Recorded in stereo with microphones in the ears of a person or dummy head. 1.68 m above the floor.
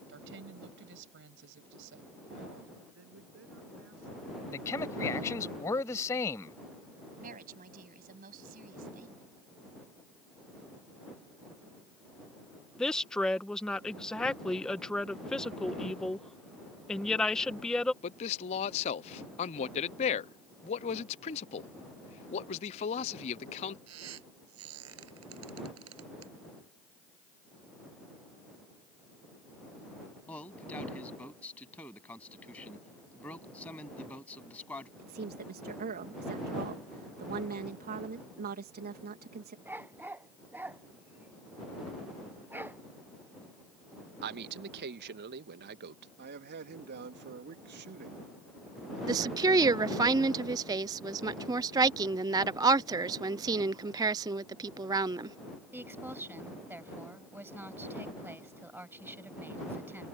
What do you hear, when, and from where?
0.1 s a woman speaking: 70° right (ahead or behind)
2.9 s a man speaking: 70° right (ahead or behind)
4.5 s a man speaking: 15° left (ahead or behind)
7.2 s a woman speaking: 50° right (ahead or behind)
12.8 s a woman speaking: centre (ahead or behind)
18.0 s a man speaking: 35° left (ahead or behind)
23.9 s a squeak: 80° right
30.3 s a man speaking: 5° left (ahead or behind)
35.0 s a woman speaking: 45° right (ahead or behind)
39.6 s a dog barking: 15° right (ahead or behind)
44.2 s a man speaking: 60° right (ahead or behind)
46.2 s a man speaking: 50° right (ahead or behind)
49.1 s a woman speaking: 25° right (ahead or behind)
55.7 s a woman speaking: 15° right (ahead or behind)